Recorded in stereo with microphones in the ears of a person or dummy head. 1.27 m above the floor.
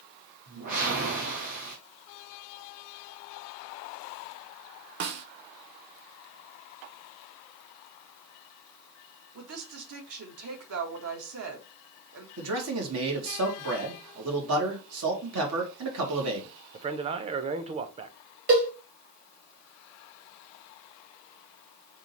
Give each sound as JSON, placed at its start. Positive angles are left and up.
{"t": 0.5, "sound": "a whoosh", "side_deg": -70, "distance_m": 1.2}
{"t": 5.0, "sound": "a snare drum", "side_deg": -60, "distance_m": 0.6}
{"t": 9.3, "sound": "a woman speaking", "side_deg": -80, "distance_m": 1.2}
{"t": 12.4, "sound": "a man speaking", "side_deg": -80, "distance_m": 1.7}
{"t": 16.7, "sound": "a man speaking", "side_deg": -35, "distance_m": 0.6}
{"t": 18.5, "sound": "a cowbell", "side_deg": -50, "distance_m": 1.5}